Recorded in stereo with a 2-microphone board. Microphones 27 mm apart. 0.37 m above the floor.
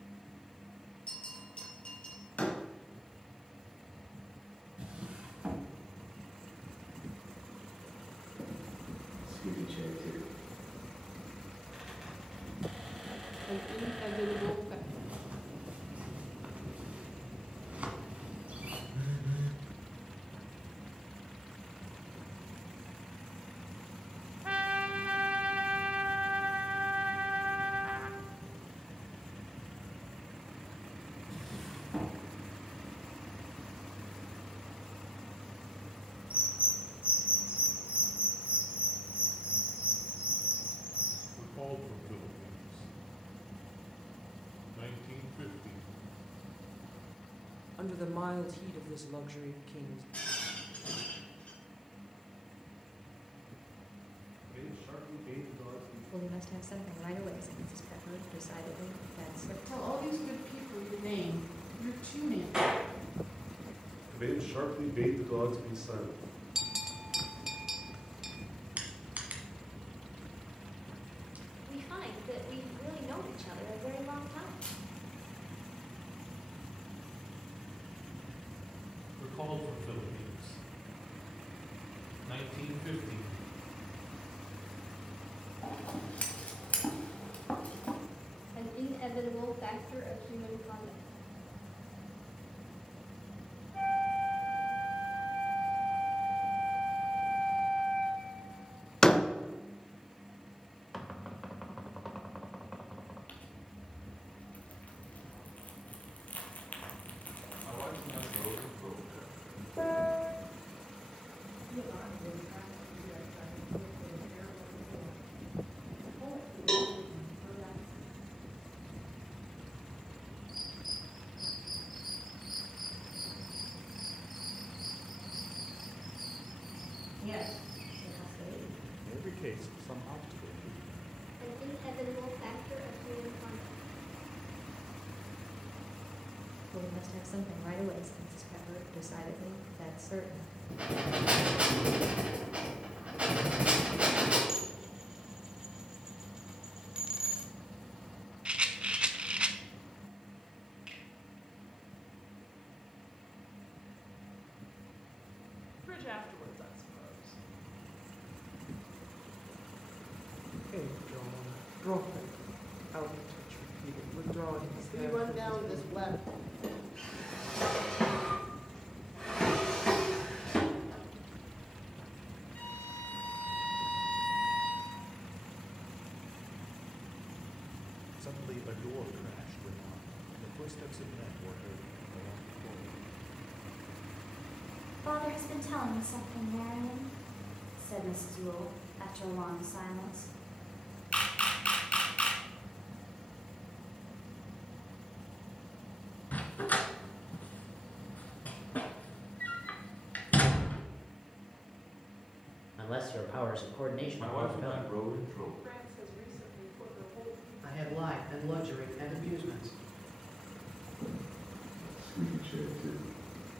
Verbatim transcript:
Skippy chair too. Pag-init ka dulubog ka. Called from Philippines, nineteen fifty. Under the mild heat of this luxury king's... Well, we must have something right away, said Missus Pepper, decidedly. That's it. Tell all these good people your name. You're tuning. Babe sharply bade the dogs be silent. That we've really known each other a very long time. We're called from Philippines, nineteen fifty. An inevitable factor of human conduct. Yes. In every case, some obstacle. An inevitable factor of human conduct. Well, we must have something right away, said Missus Pepper, decidedly. That's certain. Bridge afterwards, I suppose. Hey, John. Drop it. Albert touch repeated, withdrawing his hand. You run down this left. Suddenly, a door crashed within, and the footsteps of men were heard along the corridor. Father has been telling me something, Marion, said Missus Yule after a long silence. Unless your powers of coordination My wife and I rode and drove. France has recently put her whole... I had life and luxury and amusements. Sweet chair, too.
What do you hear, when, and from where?
1.1 s a bell: 45° left (ahead or behind), 2.5 m
2.4 s a door slam: 65° left (ahead or behind), 1.7 m
4.8 s a drawer: 55° right (ahead or behind), 2 m
8.4 s a squeak: 15° right (ahead or behind), 3.5 m
13.5 s a woman speaking: 5° left (ahead or behind), 0.9 m
14.9 s a bird: 65° right (ahead or behind), 1.4 m
18.9 s a phone buzzing: 75° right (ahead or behind), 1.3 m
24.4 s a trumpet: 55° right (ahead or behind), 0.6 m
31.3 s a drawer: 5° left (ahead or behind), 2 m
36.3 s a bird: 75° right (ahead or behind), 3.5 m
41.4 s a man speaking: 35° left (ahead or behind), 1.1 m
47.8 s a woman speaking: 5° left (ahead or behind), 0.9 m
50.1 s a rattle: 60° left (ahead or behind), 3.5 m
54.5 s a man speaking: 60° right (ahead or behind), 3 m
56.1 s a woman speaking: 25° left (ahead or behind), 0.8 m
59.6 s a woman speaking: 65° left (ahead or behind), 3 m
62.5 s a gunshot: 25° right (ahead or behind), 4 m
64.1 s a man speaking: 25° right (ahead or behind), 1.8 m
66.5 s a bell: 15° right (ahead or behind), 0.9 m
68.8 s crushing: 75° right (ahead or behind), 1.5 m
71.7 s a woman speaking: 25° right (ahead or behind), 1.3 m
74.6 s a camera shutter: 50° left (ahead or behind), 2.5 m
79.2 s a man speaking: 20° left (ahead or behind), 3 m
85.6 s scissors: 60° left (ahead or behind), 1.6 m
88.5 s a woman speaking: 55° left (ahead or behind), 1.8 m
93.7 s a flute: 40° left (ahead or behind), 3.5 m
99.0 s a door slam: 25° left (ahead or behind), 0.7 m
100.9 s knocking: 5° left (ahead or behind), 1.0 m
103.3 s crumpling: 85° left, 1.5 m
107.6 s a man speaking: 55° right (ahead or behind), 3 m
109.8 s a piano: 75° left (ahead or behind), 4 m
111.7 s a woman speaking: 10° right (ahead or behind), 1.9 m
116.7 s a cowbell: 25° left (ahead or behind), 1.6 m
120.5 s a bird: centre (ahead or behind), 1.5 m
127.2 s a woman speaking: 65° right (ahead or behind), 4.5 m
129.1 s a man speaking: 5° right (ahead or behind), 0.8 m
131.4 s a woman speaking: 25° right (ahead or behind), 1.1 m
136.7 s a woman speaking: centre (ahead or behind), 0.9 m
140.7 s breathing: 55° right (ahead or behind), 2.5 m
144.5 s dishes clattering: 25° right (ahead or behind), 0.9 m
148.4 s a rattle: 40° right (ahead or behind), 0.6 m
150.9 s a finger snap: 30° right (ahead or behind), 3 m
155.9 s a woman speaking: 40° left (ahead or behind), 1.0 m
160.7 s a woman speaking: 15° left (ahead or behind), 0.8 m
164.8 s a man speaking: 15° left (ahead or behind), 1.1 m
166.3 s a drawer: 25° left (ahead or behind), 4.5 m
172.6 s a violin: 85° left, 2 m
178.2 s a man speaking: 15° left (ahead or behind), 0.9 m
185.1 s a woman speaking: 40° left (ahead or behind), 1.5 m
191.1 s a camera shutter: 50° left (ahead or behind), 1.4 m
196.3 s a dog barking: 85° left, 1.0 m
202.8 s a man speaking: 25° left (ahead or behind), 1.0 m
204.2 s a man speaking: 20° left (ahead or behind), 2.5 m
205.6 s a woman speaking: 45° right (ahead or behind), 2.5 m
207.6 s a man speaking: 15° right (ahead or behind), 4.5 m
211.0 s a squeak: 75° right (ahead or behind), 2.5 m